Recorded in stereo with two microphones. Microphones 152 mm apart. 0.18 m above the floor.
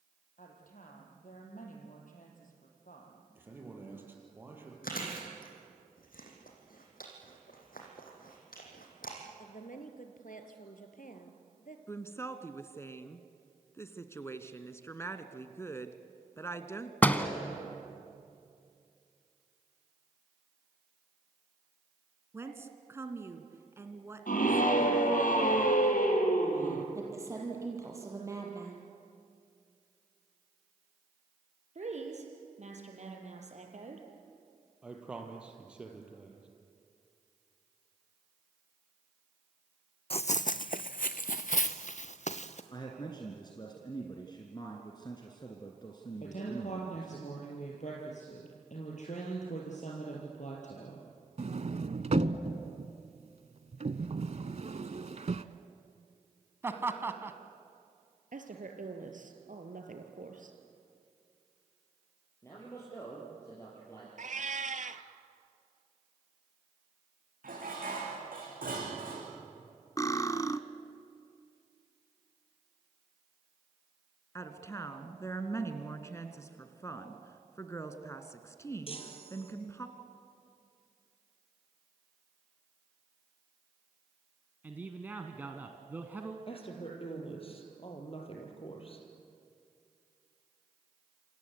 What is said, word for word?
Out of town, there are many more chances for fun. If anyone asks, why should Of the many good plants from Japan, this... To himself he was saying, this situation is dramatically good, but I don't... Whence come you, and what... Like the sudden impulse of a madman. Freeze, Master Mattermouse echoed. I promise, he said at last. I have mentioned this lest anybody should mind what Sancho said about Dulcinea. At ten o'clock next morning we had breakfasted, and were trailing toward the summit of the plateau. As to her illness, oh, nothing, of course. Now you must go, said Doctor Blythe. Out of town, there are many more chances for fun for girls past sixteen than can pop. And even now he got up, though heavily. As to her illness, oh, nothing, of course.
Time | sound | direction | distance
0.4 | a woman speaking | 70° left (ahead or behind) | 5.5 m
3.4 | a man speaking | 15° right (ahead or behind) | 6 m
4.8 | chewing | 80° left | 5.5 m
9.4 | a woman speaking | 70° left (ahead or behind) | 3 m
11.9 | a woman speaking | 20° left (ahead or behind) | 1.6 m
17.0 | a door slam | 10° left (ahead or behind) | 1.3 m
22.3 | a woman speaking | 20° right (ahead or behind) | 2 m
24.3 | a scream | 70° left (ahead or behind) | 4.5 m
26.9 | a woman speaking | 20° right (ahead or behind) | 4.5 m
31.8 | a woman speaking | 55° right (ahead or behind) | 4.5 m
34.8 | a man speaking | 5° right (ahead or behind) | 4 m
40.1 | running footsteps | 45° left (ahead or behind) | 0.5 m
42.7 | a man speaking | 30° left (ahead or behind) | 2.5 m
46.2 | a woman speaking | 55° left (ahead or behind) | 4 m
51.4 | a sliding door | 50° right (ahead or behind) | 0.9 m
56.6 | laughter | 15° right (ahead or behind) | 1.7 m
58.3 | a woman speaking | 65° right (ahead or behind) | 3.5 m
62.4 | a man speaking | 20° left (ahead or behind) | 5.5 m
64.2 | a cat meowing | 65° right (ahead or behind) | 1.1 m
67.4 | dishes clattering | 80° right | 9 m
70.0 | cutlery clinking | 25° left (ahead or behind) | 1.0 m
74.3 | a woman speaking | 20° left (ahead or behind) | 2 m
78.9 | a chime | 40° left (ahead or behind) | 3 m
84.6 | a man speaking | 15° right (ahead or behind) | 1.5 m
86.5 | a woman speaking | 40° left (ahead or behind) | 5 m